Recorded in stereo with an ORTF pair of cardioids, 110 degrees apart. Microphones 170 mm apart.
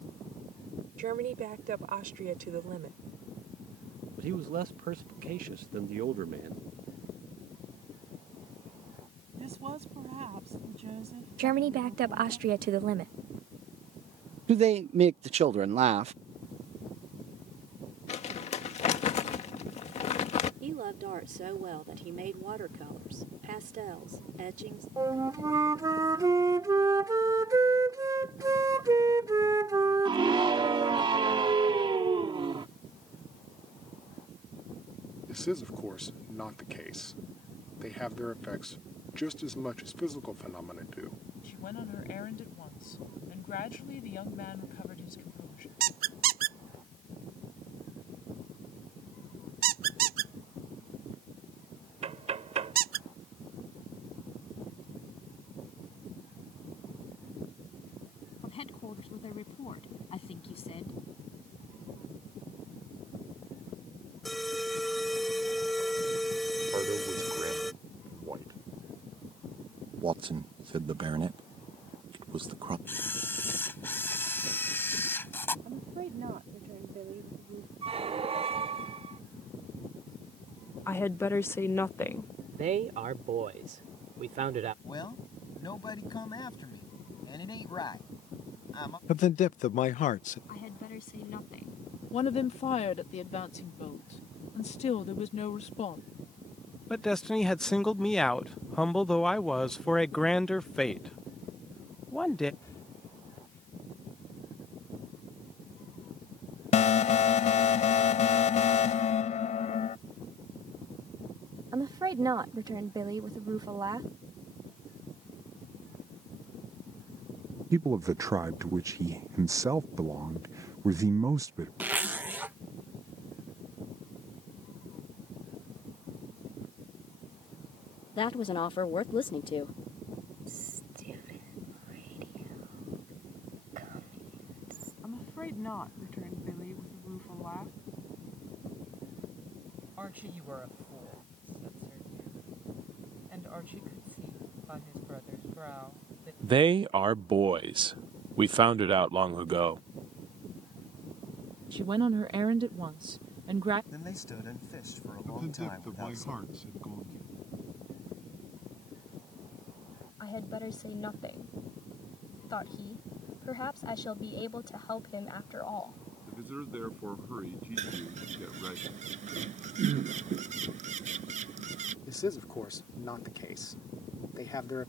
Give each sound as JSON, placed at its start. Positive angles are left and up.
{"t": 1.0, "sound": "a woman speaking", "azimuth_deg": -60}
{"t": 4.2, "sound": "a man speaking", "azimuth_deg": -60}
{"t": 9.4, "sound": "a woman speaking", "azimuth_deg": -40}
{"t": 11.4, "sound": "a woman speaking", "azimuth_deg": -70}
{"t": 14.5, "sound": "a man speaking", "azimuth_deg": -45}
{"t": 18.1, "sound": "crumpling", "azimuth_deg": 45}
{"t": 20.6, "sound": "a woman speaking", "azimuth_deg": -60}
{"t": 25.0, "sound": "a flute", "azimuth_deg": -20}
{"t": 30.1, "sound": "a scream", "azimuth_deg": -30}
{"t": 35.3, "sound": "a man speaking", "azimuth_deg": 5}
{"t": 41.4, "sound": "a woman speaking", "azimuth_deg": 60}
{"t": 45.8, "sound": "a squeak", "azimuth_deg": -70}
{"t": 52.0, "sound": "knocking", "azimuth_deg": -40}
{"t": 58.4, "sound": "a woman speaking", "azimuth_deg": 35}
{"t": 64.2, "sound": "an alarm", "azimuth_deg": 0}
{"t": 66.7, "sound": "a man speaking", "azimuth_deg": -25}
{"t": 70.0, "sound": "a man speaking", "azimuth_deg": -35}
{"t": 72.9, "sound": "a camera shutter", "azimuth_deg": 15}
{"t": 75.7, "sound": "a woman speaking", "azimuth_deg": -55}
{"t": 77.8, "sound": "a squeak", "azimuth_deg": -40}
{"t": 80.9, "sound": "a woman speaking", "azimuth_deg": 15}
{"t": 82.5, "sound": "a man speaking", "azimuth_deg": -55}
{"t": 84.8, "sound": "a man speaking", "azimuth_deg": 25}
{"t": 89.1, "sound": "a man speaking", "azimuth_deg": 50}
{"t": 90.5, "sound": "a woman speaking", "azimuth_deg": 65}
{"t": 92.1, "sound": "a woman speaking", "azimuth_deg": 45}
{"t": 96.9, "sound": "a man speaking", "azimuth_deg": 5}
{"t": 102.6, "sound": "breathing", "azimuth_deg": 20}
{"t": 106.7, "sound": "an alarm", "azimuth_deg": 45}
{"t": 111.7, "sound": "a woman speaking", "azimuth_deg": -25}
{"t": 117.7, "sound": "a man speaking", "azimuth_deg": -20}
{"t": 121.8, "sound": "a zipper", "azimuth_deg": -10}
{"t": 128.2, "sound": "a woman speaking", "azimuth_deg": 30}
{"t": 130.5, "sound": "whispering", "azimuth_deg": -60}
{"t": 135.0, "sound": "a woman speaking", "azimuth_deg": 10}
{"t": 140.0, "sound": "a woman speaking", "azimuth_deg": -10}
{"t": 146.4, "sound": "a man speaking", "azimuth_deg": -35}
{"t": 151.7, "sound": "a woman speaking", "azimuth_deg": -30}
{"t": 153.9, "sound": "a man speaking", "azimuth_deg": 20}
{"t": 155.3, "sound": "a man speaking", "azimuth_deg": -5}
{"t": 160.2, "sound": "a woman speaking", "azimuth_deg": 25}
{"t": 166.3, "sound": "a man speaking", "azimuth_deg": -10}
{"t": 167.8, "sound": "a bird", "azimuth_deg": -50}
{"t": 172.1, "sound": "a man speaking", "azimuth_deg": 25}